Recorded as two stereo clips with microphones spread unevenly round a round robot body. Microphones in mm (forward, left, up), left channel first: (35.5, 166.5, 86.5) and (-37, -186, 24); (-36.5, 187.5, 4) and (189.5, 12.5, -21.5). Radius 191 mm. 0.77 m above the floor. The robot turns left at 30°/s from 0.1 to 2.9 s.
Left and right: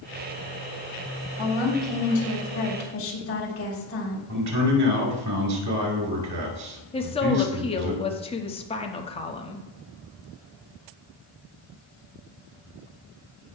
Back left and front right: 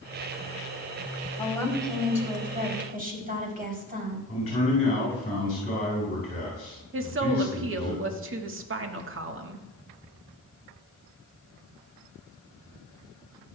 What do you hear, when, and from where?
1.4 s a woman speaking: 70° left, 3.5 m; by 4.2 s 25° left, 3.5 m
4.3 s a man speaking: 145° right, 4 m
6.9 s a woman speaking: straight ahead, 1.3 m